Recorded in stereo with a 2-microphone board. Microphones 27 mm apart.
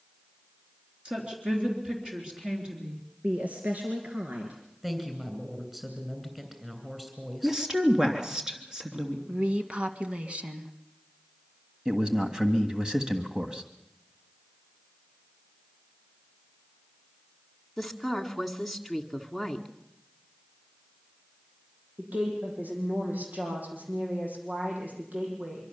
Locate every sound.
1.1 s a woman speaking: 35° right (ahead or behind), 3.5 m
3.2 s a woman speaking: 60° right (ahead or behind), 2.5 m
4.8 s a woman speaking: 5° right (ahead or behind), 3 m
7.4 s a woman speaking: 25° right (ahead or behind), 3 m
9.3 s a woman speaking: 45° right (ahead or behind), 1.8 m
11.8 s a man speaking: 25° right (ahead or behind), 1.6 m
17.8 s a woman speaking: centre (ahead or behind), 1.8 m
22.0 s a woman speaking: 80° right, 8 m